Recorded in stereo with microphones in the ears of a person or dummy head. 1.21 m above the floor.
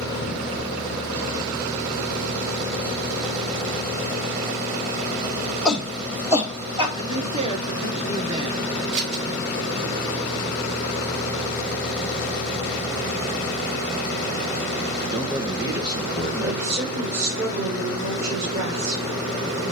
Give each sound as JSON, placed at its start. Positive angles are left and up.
{"t": 5.7, "sound": "a shout", "side_deg": 5, "distance_m": 1.8}
{"t": 7.0, "sound": "a man speaking", "side_deg": -35, "distance_m": 2.5}
{"t": 8.9, "sound": "scissors", "side_deg": -65, "distance_m": 3.0}
{"t": 15.1, "sound": "a man speaking", "side_deg": -20, "distance_m": 1.5}
{"t": 16.4, "sound": "a woman speaking", "side_deg": -60, "distance_m": 3.0}